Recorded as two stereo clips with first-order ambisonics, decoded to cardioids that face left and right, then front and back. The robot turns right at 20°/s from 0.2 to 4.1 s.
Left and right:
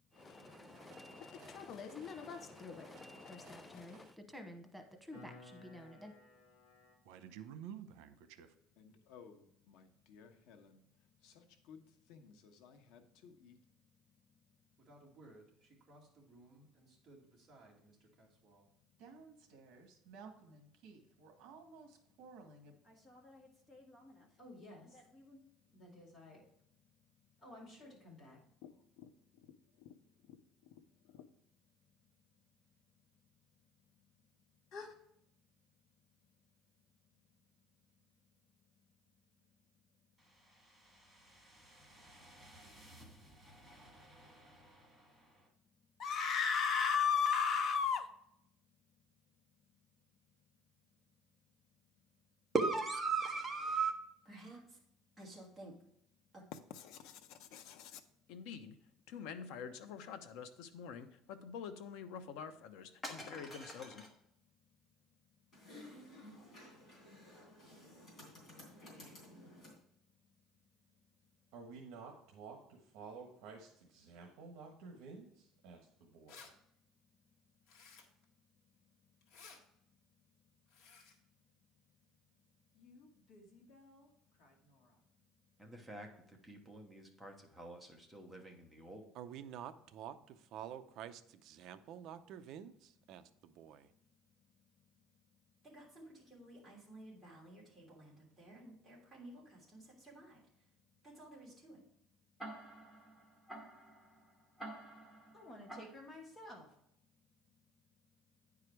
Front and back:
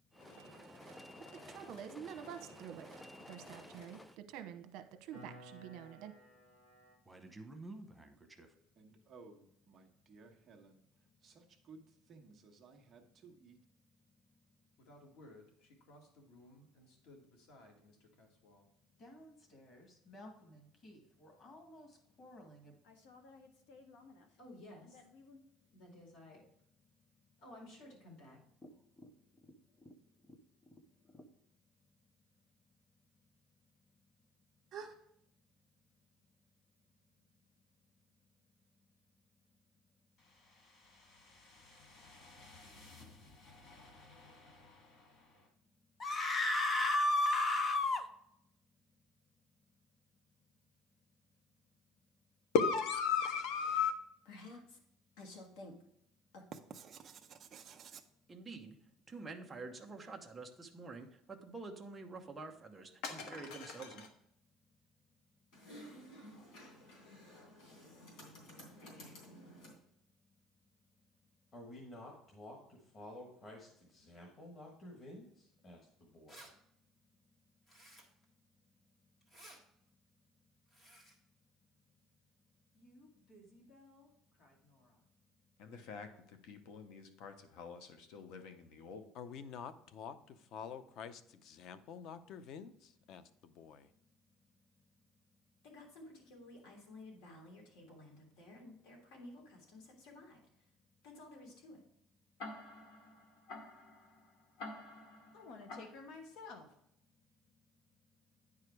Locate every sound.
1.2 s a woman speaking: 125° left, 0.8 m; by 6.1 s 175° right, 0.8 m
5.1 s a piano: 50° left, 4 m
7.0 s a man speaking: 95° right, 0.8 m
8.8 s a man speaking: 110° left, 1.1 m
14.8 s a man speaking: 20° right, 2 m
19.0 s a woman speaking: 55° right, 1.8 m
22.8 s a woman speaking: 15° left, 1.7 m
24.4 s a woman speaking: 25° left, 5 m
28.6 s tapping: 75° left, 0.6 m
34.7 s a gasp: 115° left, 1.5 m
40.2 s a whoosh: 10° left, 1.4 m
46.0 s a scream: 55° left, 0.6 m
52.5 s a scream: 10° right, 1.0 m
54.2 s a woman speaking: 5° right, 2 m
56.5 s writing: 115° left, 0.5 m
58.3 s a man speaking: 100° left, 0.8 m
63.0 s breaking glass: 15° left, 1.2 m
65.5 s typing on a keyboard: 25° left, 3 m
71.5 s a man speaking: 60° right, 1.2 m
76.3 s keys jangling: 70° left, 1.4 m
82.7 s a woman speaking: 55° left, 2 m
85.6 s a man speaking: straight ahead, 1.0 m
89.2 s a man speaking: 45° right, 0.5 m
95.6 s a woman speaking: 5° right, 3 m
102.4 s ticking: 10° left, 1.4 m
105.3 s a woman speaking: 20° left, 1.1 m